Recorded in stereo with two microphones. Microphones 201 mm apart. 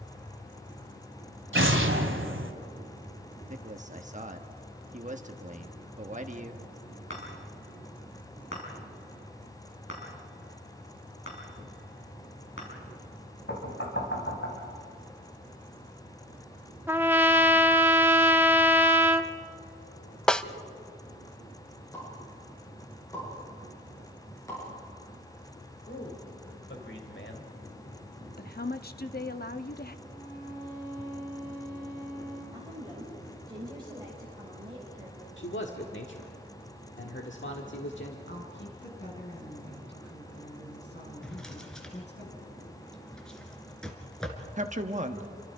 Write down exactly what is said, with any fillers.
Nicholas, I saw it. He was to blame. But why do you... Agreed, ma'am. But how much do they allow you to have? She was good-natured, and her despondency was genuine. I'll keep the feather in the range. Chapter one.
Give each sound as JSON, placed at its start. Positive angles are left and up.
{"t": 1.5, "sound": "an explosion", "side_deg": -75, "distance_m": 1.8}
{"t": 3.5, "sound": "a man speaking", "side_deg": -40, "distance_m": 1.2}
{"t": 7.1, "sound": "a chime", "side_deg": 75, "distance_m": 6.5}
{"t": 13.5, "sound": "knocking", "side_deg": 70, "distance_m": 4.5}
{"t": 16.9, "sound": "a trumpet", "side_deg": -10, "distance_m": 0.8}
{"t": 20.3, "sound": "a snare drum", "side_deg": 5, "distance_m": 0.6}
{"t": 21.9, "sound": "a pop", "side_deg": 15, "distance_m": 10.0}
{"t": 25.9, "sound": "a man speaking", "side_deg": 75, "distance_m": 3.5}
{"t": 28.4, "sound": "a woman speaking", "side_deg": 50, "distance_m": 0.9}
{"t": 30.1, "sound": "a violin", "side_deg": 70, "distance_m": 9.5}
{"t": 32.5, "sound": "a woman speaking", "side_deg": -20, "distance_m": 3.5}
{"t": 35.4, "sound": "a man speaking", "side_deg": 70, "distance_m": 1.5}
{"t": 38.3, "sound": "a woman speaking", "side_deg": 60, "distance_m": 6.0}
{"t": 41.2, "sound": "a drawer", "side_deg": 5, "distance_m": 2.5}
{"t": 44.6, "sound": "a woman speaking", "side_deg": -35, "distance_m": 1.2}